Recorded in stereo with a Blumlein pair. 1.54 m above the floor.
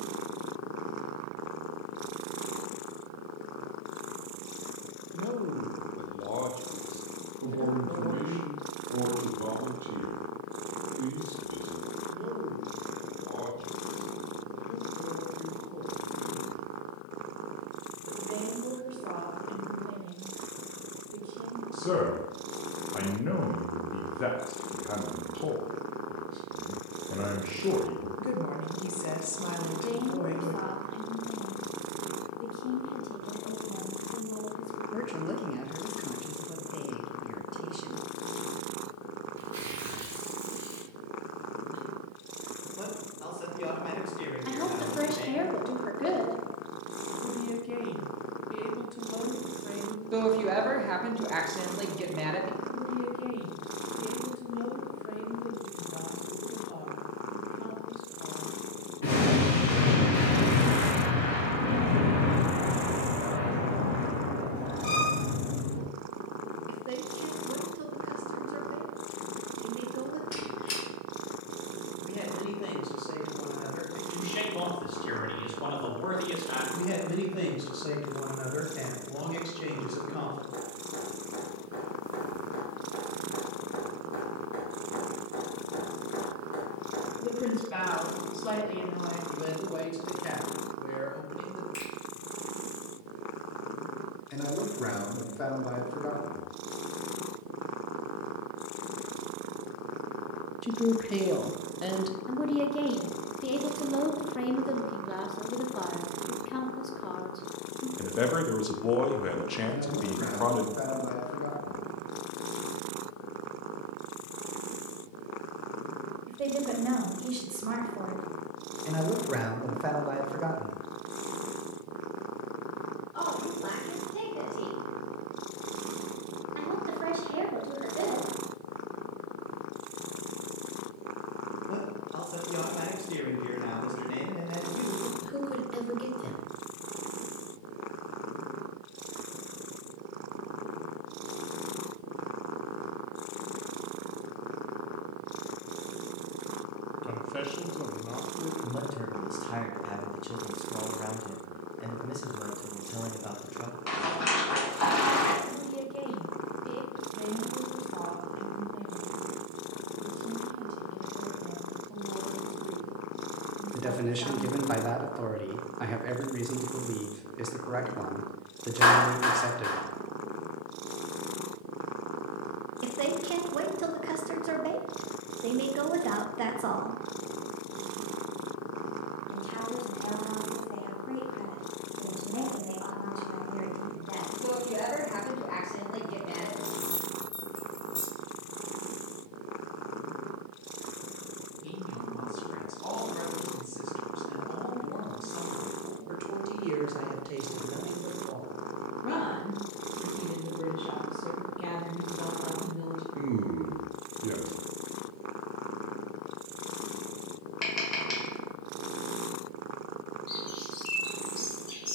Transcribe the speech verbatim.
No, but lodges. For more information or to volunteer, please visit no lodges. The band saw and complaining. The king. Sir, I know you will be vexed you haven't been told, and I am sure you will. Good morning, he said, smiling deeply. The king had taken a pen and rolled his report. Bertram, looking at her, was conscious of a vague irritation. Well, I'll set the automatic steering. I hope the fresh air will do her good. Will be a game. Be able to load the frame. Though if you ever happen to accidentally get mad at me, will be a game. Be able to load the frame with the glass of the car. We had many things to say to one another and long exchanges of conflict. The prince bowed, slightly annoyed. He led the way to the cabin, where, opening the door, and I looked round and found I had forgotten. She grew pale, and... And would he again be able to load the frame of the looking glass over the fire with countless cards? And if ever there was a boy who had a chance of being confronted... If they did but know, he should smart for it. And I looked round and found I had forgotten. Oh, you lack his dignity. I hope the fresh air will do her good. Well, I'll set the automatic steering gear now, Mister Damon, and then you. Who could ever get them? Confessions of Knockwood. Mud Turtle was tired of having the children sprawl around him, and with Missus Mud Turtle telling about the trouble. It would be a game. Big, rainbow was hot and complaining. The definition given by that authority, I have every reason to believe, is the correct one, the generally accepted one. If they can't wait till the custards are baked, they may go without, that's all. And cowards and airlines, they have great credit, but in Jamaica they ought not to have very deep debt. So if you ever happen to accidentally get mad at me, I have tasted nothing but fall. Run, repeated the British officer, gathering himself up in village. Hmm, yes.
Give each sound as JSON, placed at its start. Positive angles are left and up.
{"t": 5.1, "sound": "a man speaking", "azimuth_deg": 55, "distance_m": 0.6}
{"t": 7.4, "sound": "a man speaking", "azimuth_deg": -70, "distance_m": 0.7}
{"t": 12.1, "sound": "a man speaking", "azimuth_deg": 35, "distance_m": 1.4}
{"t": 18.1, "sound": "a woman speaking", "azimuth_deg": -55, "distance_m": 1.1}
{"t": 21.7, "sound": "a man speaking", "azimuth_deg": 45, "distance_m": 0.6}
{"t": 28.2, "sound": "a woman speaking", "azimuth_deg": 55, "distance_m": 0.6}
{"t": 29.6, "sound": "a woman speaking", "azimuth_deg": 45, "distance_m": 1.2}
{"t": 34.9, "sound": "a woman speaking", "azimuth_deg": 20, "distance_m": 0.5}
{"t": 39.4, "sound": "tearing paper", "azimuth_deg": -65, "distance_m": 0.9}
{"t": 42.8, "sound": "a man speaking", "azimuth_deg": 30, "distance_m": 1.5}
{"t": 44.5, "sound": "a woman speaking", "azimuth_deg": 25, "distance_m": 1.1}
{"t": 47.1, "sound": "a woman speaking", "azimuth_deg": 15, "distance_m": 0.9}
{"t": 50.1, "sound": "a woman speaking", "azimuth_deg": -25, "distance_m": 0.7}
{"t": 52.6, "sound": "a woman speaking", "azimuth_deg": 50, "distance_m": 1.9}
{"t": 59.0, "sound": "an explosion", "azimuth_deg": 70, "distance_m": 1.8}
{"t": 64.8, "sound": "a violin", "azimuth_deg": 40, "distance_m": 1.6}
{"t": 66.7, "sound": "a woman speaking", "azimuth_deg": -60, "distance_m": 0.6}
{"t": 70.3, "sound": "a squeak", "azimuth_deg": 45, "distance_m": 1.5}
{"t": 72.0, "sound": "a man speaking", "azimuth_deg": 35, "distance_m": 1.9}
{"t": 74.1, "sound": "a man speaking", "azimuth_deg": 50, "distance_m": 1.7}
{"t": 76.7, "sound": "a man speaking", "azimuth_deg": 35, "distance_m": 1.8}
{"t": 80.5, "sound": "dripping", "azimuth_deg": 65, "distance_m": 1.6}
{"t": 87.2, "sound": "a woman speaking", "azimuth_deg": 35, "distance_m": 2.0}
{"t": 89.3, "sound": "a man speaking", "azimuth_deg": 30, "distance_m": 1.6}
{"t": 91.7, "sound": "a finger snap", "azimuth_deg": 45, "distance_m": 1.5}
{"t": 94.3, "sound": "a man speaking", "azimuth_deg": 35, "distance_m": 1.2}
{"t": 100.6, "sound": "a woman speaking", "azimuth_deg": 10, "distance_m": 0.7}
{"t": 102.3, "sound": "a woman speaking", "azimuth_deg": 15, "distance_m": 0.9}
{"t": 108.0, "sound": "a man speaking", "azimuth_deg": 30, "distance_m": 0.7}
{"t": 109.7, "sound": "a man speaking", "azimuth_deg": 60, "distance_m": 1.5}
{"t": 116.3, "sound": "a woman speaking", "azimuth_deg": -30, "distance_m": 1.0}
{"t": 118.8, "sound": "a man speaking", "azimuth_deg": -15, "distance_m": 0.9}
{"t": 123.1, "sound": "a woman speaking", "azimuth_deg": 40, "distance_m": 2.0}
{"t": 126.5, "sound": "a woman speaking", "azimuth_deg": -65, "distance_m": 0.9}
{"t": 131.7, "sound": "a man speaking", "azimuth_deg": 55, "distance_m": 0.6}
{"t": 135.0, "sound": "a man speaking", "azimuth_deg": 15, "distance_m": 1.2}
{"t": 147.0, "sound": "a man speaking", "azimuth_deg": 15, "distance_m": 0.8}
{"t": 148.6, "sound": "a man speaking", "azimuth_deg": 5, "distance_m": 1.2}
{"t": 153.9, "sound": "a rattle", "azimuth_deg": 30, "distance_m": 2.0}
{"t": 155.4, "sound": "a woman speaking", "azimuth_deg": -10, "distance_m": 1.1}
{"t": 156.9, "sound": "a woman speaking", "azimuth_deg": -45, "distance_m": 1.1}
{"t": 163.7, "sound": "a man speaking", "azimuth_deg": -20, "distance_m": 0.8}
{"t": 168.8, "sound": "a clap", "azimuth_deg": 45, "distance_m": 1.1}
{"t": 172.8, "sound": "a woman speaking", "azimuth_deg": -50, "distance_m": 0.6}
{"t": 179.3, "sound": "a woman speaking", "azimuth_deg": 65, "distance_m": 2.0}
{"t": 184.4, "sound": "a woman speaking", "azimuth_deg": 40, "distance_m": 1.4}
{"t": 186.6, "sound": "keys jangling", "azimuth_deg": 40, "distance_m": 1.4}
{"t": 191.6, "sound": "a woman speaking", "azimuth_deg": 40, "distance_m": 2.5}
{"t": 196.1, "sound": "a woman speaking", "azimuth_deg": -45, "distance_m": 0.9}
{"t": 199.0, "sound": "a woman speaking", "azimuth_deg": 45, "distance_m": 1.0}
{"t": 203.2, "sound": "a man speaking", "azimuth_deg": -50, "distance_m": 0.7}
{"t": 207.6, "sound": "tapping", "azimuth_deg": 10, "distance_m": 1.2}
{"t": 210.3, "sound": "a bird", "azimuth_deg": 45, "distance_m": 2.0}